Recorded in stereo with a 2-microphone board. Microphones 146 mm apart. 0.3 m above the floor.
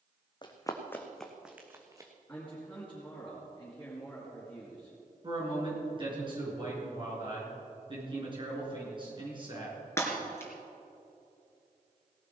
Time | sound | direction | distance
0.4 | running footsteps | 30° left (ahead or behind) | 1.6 m
2.3 | a man speaking | 10° left (ahead or behind) | 4.5 m
5.2 | a man speaking | 35° right (ahead or behind) | 4.5 m
10.0 | breaking glass | 20° left (ahead or behind) | 3 m